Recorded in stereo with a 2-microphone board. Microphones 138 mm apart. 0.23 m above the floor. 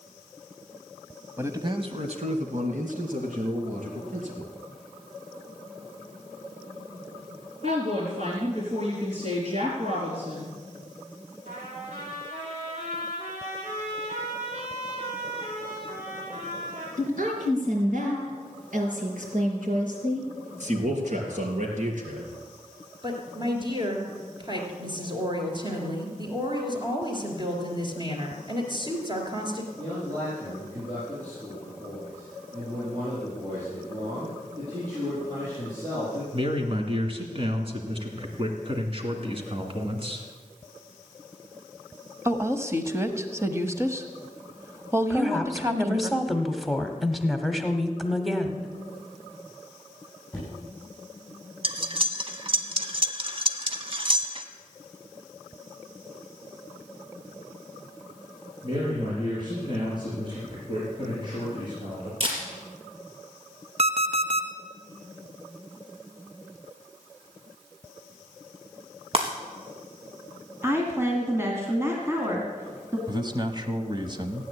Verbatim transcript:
But it depends for its truth upon an instance of a general logical principle. I'm going to find him before you can say Jack Robinson. I can send that, Elsie exclaimed joyously. See wolf tracks on Red Deer Trail. But, my dear, piped Missus Oriole timidly, the Orioles always have built in this manner, and it suits our constant... Young Blackman conducted a school for boys, and when one of the boys did wrong, the teacher would punish himself. And... Mary, my dear, sit down, said Mister Pickwick, cutting short these compliments. Oh, I'll see to it, said Eustace. Well, perhaps we never saw them before, and never shall meet them again. Mary, my dear, sit down, said Mister Pickwick, cutting short these comments. I planned the match from that hour. For this natural reason,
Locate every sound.
1.4 s a man speaking: 15° right (ahead or behind), 1.1 m; by 4.5 s 70° right (ahead or behind), 4.5 m
7.6 s a woman speaking: 60° right (ahead or behind), 4 m
11.4 s a trumpet: 50° right (ahead or behind), 8.5 m
17.0 s a woman speaking: 70° right (ahead or behind), 4.5 m
20.6 s a man speaking: 65° right (ahead or behind), 3.5 m
23.0 s a woman speaking: 35° right (ahead or behind), 3.5 m
29.8 s a man speaking: 30° right (ahead or behind), 8 m
36.3 s a man speaking: 40° right (ahead or behind), 2.5 m
42.2 s a woman speaking: 20° right (ahead or behind), 1.1 m
45.1 s a woman speaking: centre (ahead or behind), 1.4 m
50.3 s knocking: 5° left (ahead or behind), 9.5 m
51.6 s cutlery clinking: 40° right (ahead or behind), 1.1 m
58.6 s a man speaking: 35° right (ahead or behind), 5 m
62.2 s a camera shutter: 40° right (ahead or behind), 4 m
63.8 s an alarm clock: 50° right (ahead or behind), 1.1 m
69.1 s breaking glass: 45° right (ahead or behind), 2.5 m
70.6 s a woman speaking: 20° right (ahead or behind), 2.5 m
73.1 s a man speaking: 30° right (ahead or behind), 1.1 m